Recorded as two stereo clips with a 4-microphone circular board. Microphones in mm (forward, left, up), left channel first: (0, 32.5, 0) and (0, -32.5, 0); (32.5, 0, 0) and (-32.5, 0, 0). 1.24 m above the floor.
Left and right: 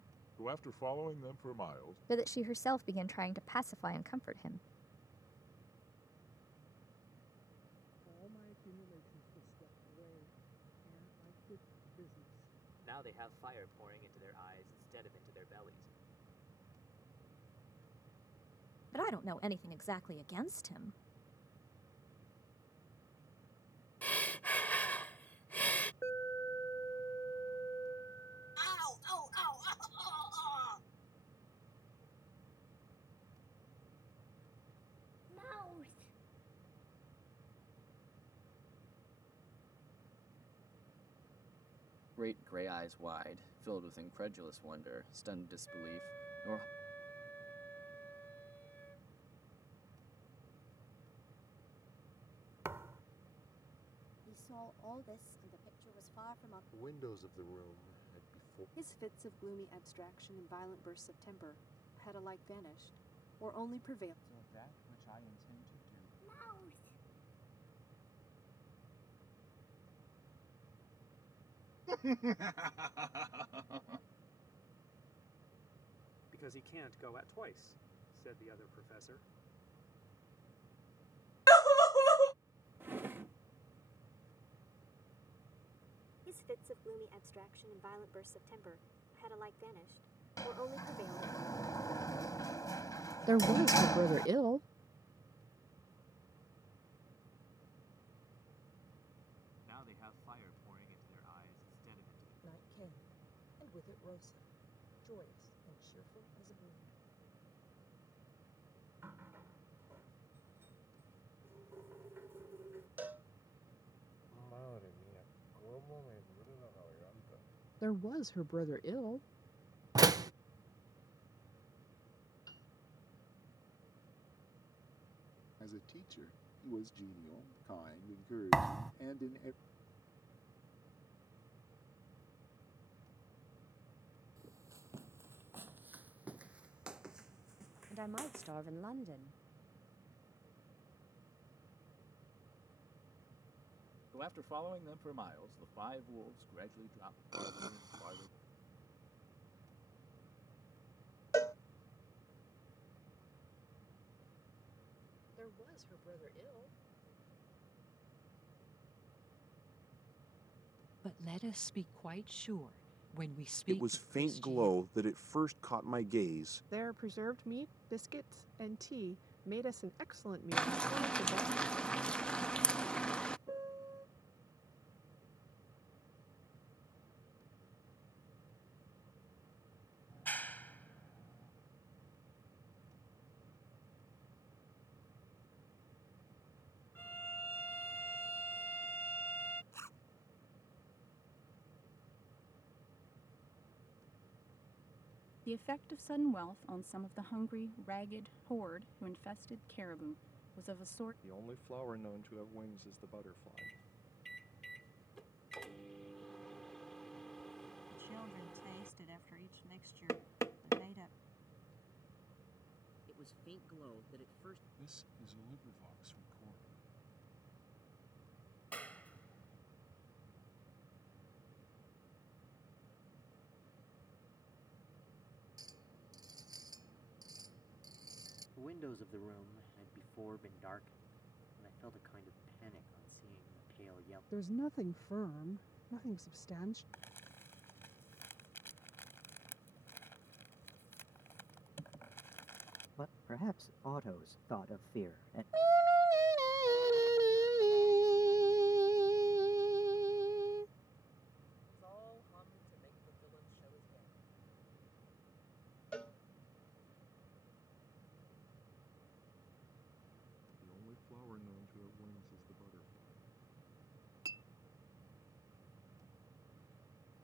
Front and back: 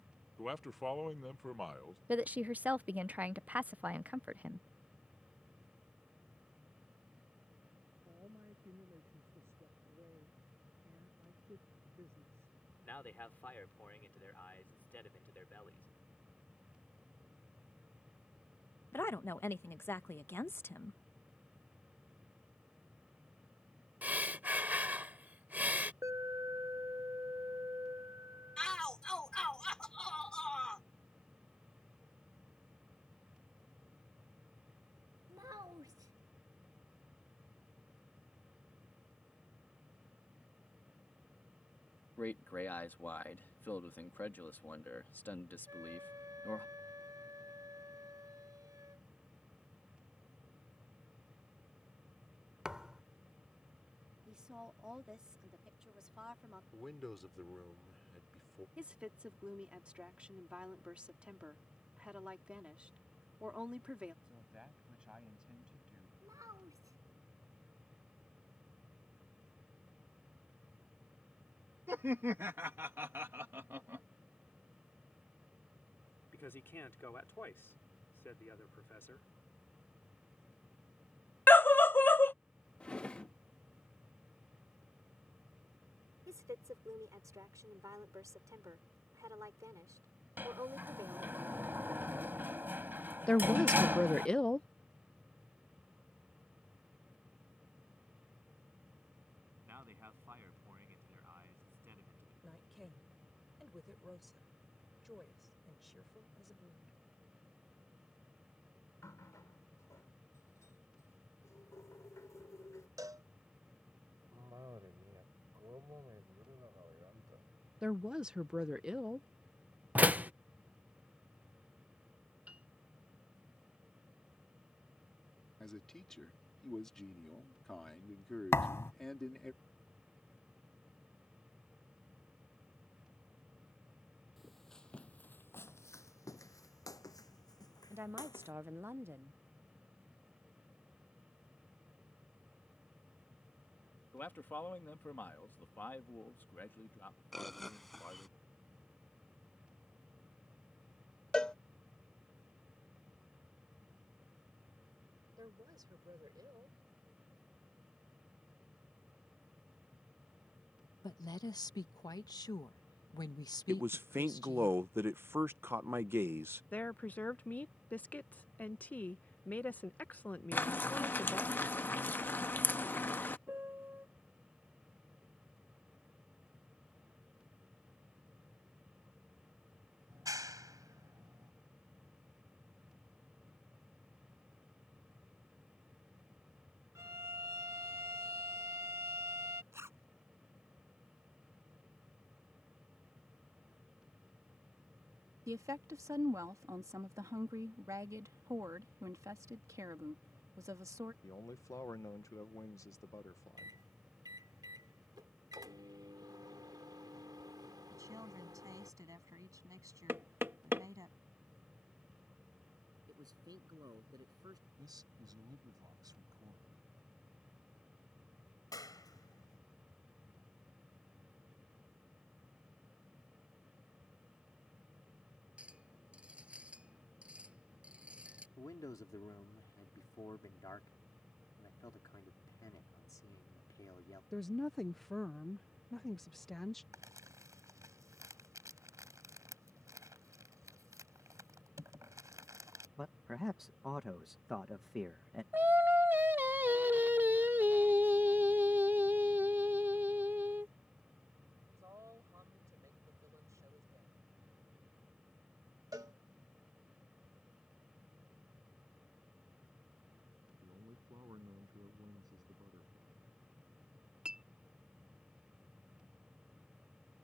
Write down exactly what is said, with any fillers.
Go after following them for miles. But that she herself began trying to pacify and comfort him. All my accumulations were swept away, and I quit the business. Now they have fire pouring into their eyes instead of into their bellies. But I don't know anything exactly against him. Great gray eyes wide, filled with incredulous wonder, stunned disbelief, nor... He saw all this, and the picture was far from up. The windows of the room had before... His fits of gloomy abstraction and violent bursts of temper had alike vanished, or only prevailed. Of that which I intend to do. Mouse! Because he can't go at twice, said the other professor. His fits of gloomy abstraction and violent bursts of temper had alike vanished, or only prevailed. There was no brother ill. Now they have fire pouring into their eyes instead of into their... Night came, and with it Rosa, joyous and cheerful as a moon. There was her brother ill. As a teacher, he was genial, kind, encouraging, and in every... And I might starve in London. So after following them for miles, the five wolves gradually dropped farther and farther. There was her brother ill. But let us be quite sure when we speak. It was faint glow that at first caught my gaze. Their preserved meat, biscuits, and tea made us an excellent meal. The effect of sudden wealth on some of the hungry, ragged horde who infested Caribou was of a sort... The only flower known to have wings is the butterfly. The children tasted after each mixture and made up. It was faint glow that at first... This is a LibriVox recording. The windows of the room had before been darkened, and I felt a kind of panic on seeing the pale yellow. There's nothing firm, nothing substantial. But perhaps Otto's thought of fear and...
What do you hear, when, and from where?
0.4 s a man speaking: 95° left
2.1 s a woman speaking: 120° left
8.1 s a woman speaking: 130° left
12.8 s a man speaking: 65° right
18.9 s a woman speaking: 55° left
24.0 s breathing: 135° left
26.0 s an alarm: 140° left
28.6 s a shout: 80° left
35.3 s a child speaking: 160° right
42.2 s a man speaking: 60° right
45.7 s a flute: 150° left
52.6 s a thud: 105° right
54.3 s a woman speaking: 105° left
56.7 s a man speaking: 90° left
58.8 s a woman speaking: 110° left
64.2 s a man speaking: 105° left
66.2 s a child speaking: 150° left
71.9 s laughter: 125° right
76.3 s a man speaking: 55° left
81.5 s a scream: 60° left
82.8 s a drawer: 60° right
86.3 s a woman speaking: 145° right
90.4 s a sliding door: 120° left
93.3 s a woman speaking: 75° right
99.7 s a man speaking: 125° right
102.4 s a woman speaking: 90° left
109.0 s a running tap: 40° right
113.0 s a cowbell: 155° right
114.3 s a cough: 145° left
117.8 s a woman speaking: 105° left
120.0 s a door slam: 115° right
122.5 s a piano: 110° left
125.6 s a man speaking: 85° left
128.5 s a thud: straight ahead
134.4 s footsteps: 95° right; by 138.5 s 5° right
137.9 s a woman speaking: 130° right
144.1 s a man speaking: 60° right
147.3 s a bird: 85° right
151.3 s a cowbell: 75° left
155.4 s a woman speaking: straight behind
161.0 s a woman speaking: 10° left
163.7 s a man speaking: 125° right
166.7 s a woman speaking: 65° right
170.5 s frying: 30° left
173.5 s a piano: 120° right
180.1 s a clap: 155° left
186.9 s a violin: 140° left
189.7 s a zipper: 135° left
195.5 s a woman speaking: 145° left
201.2 s a man speaking: 30° left
203.6 s a microwave: 170° left
207.9 s a woman speaking: 145° right
210.1 s knocking: 125° left
213.1 s a man speaking: 170° left
214.8 s a man speaking: 170° right
218.7 s a clap: 20° left
225.6 s a clink: 105° right
228.6 s a man speaking: 25° left
234.3 s a woman speaking: 85° left
236.9 s crumpling: 145° left
243.0 s a man speaking: 95° left
245.5 s singing: 120° right
251.7 s a woman speaking: 140° left
255.9 s a cowbell: 160° left
260.6 s a man speaking: 175° right
264.2 s a clink: 105° right